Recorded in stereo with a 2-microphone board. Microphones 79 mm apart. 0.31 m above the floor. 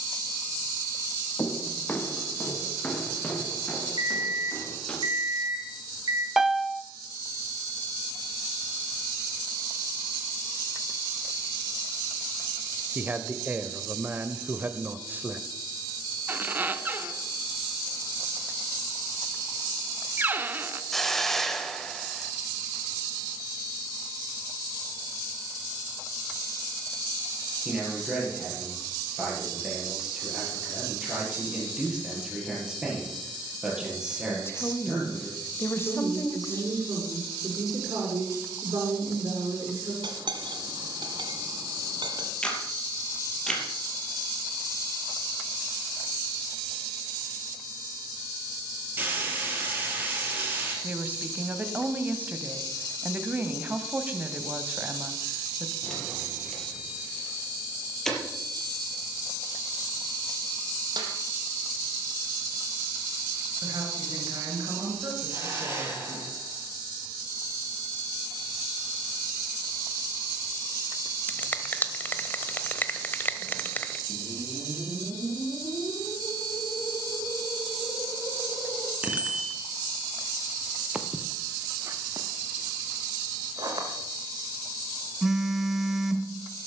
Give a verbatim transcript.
He had the air of a man who had not slept. He now regretted having invited the Beowulf to Africa and tried to induce them to return to Spain. But Genseric sternly refused. There was something extremely wrong. The Peter Cardi, vine and bower is her. We were speaking of it only yesterday, and agreeing how fortunate it was for Emma that... Perhaps you think I am come on purpose to quarrel with you.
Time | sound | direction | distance
1.4 | footsteps | 30° left (ahead or behind) | 1.5 m
4.0 | an alarm clock | 60° right (ahead or behind) | 3.5 m
6.4 | a piano | 5° right (ahead or behind) | 0.5 m
12.9 | a man speaking | 25° right (ahead or behind) | 0.9 m
16.3 | a squeak | 25° right (ahead or behind) | 0.9 m
20.9 | a hiss | 5° left (ahead or behind) | 1.3 m
27.6 | a man speaking | 10° right (ahead or behind) | 7 m
34.3 | a woman speaking | 30° left (ahead or behind) | 1.4 m
35.7 | a woman speaking | 55° right (ahead or behind) | 5.5 m
40.0 | cutlery clinking | 70° right (ahead or behind) | 1.8 m
42.4 | a camera shutter | 10° left (ahead or behind) | 4.5 m
49.0 | frying | 25° right (ahead or behind) | 5.5 m
50.8 | a woman speaking | 20° right (ahead or behind) | 1.5 m
55.8 | keys jangling | 5° left (ahead or behind) | 4.5 m
61.0 | a snare drum | 65° right (ahead or behind) | 3 m
63.6 | a woman speaking | 50° right (ahead or behind) | 5.5 m
65.3 | a hiss | 30° right (ahead or behind) | 8 m
71.3 | a finger snap | 25° left (ahead or behind) | 1.1 m
74.1 | a whoosh | 35° right (ahead or behind) | 10 m
79.0 | a bicycle bell | 15° right (ahead or behind) | 3 m
80.9 | footsteps | 15° right (ahead or behind) | 1.3 m
85.2 | a phone buzzing | 5° right (ahead or behind) | 1.2 m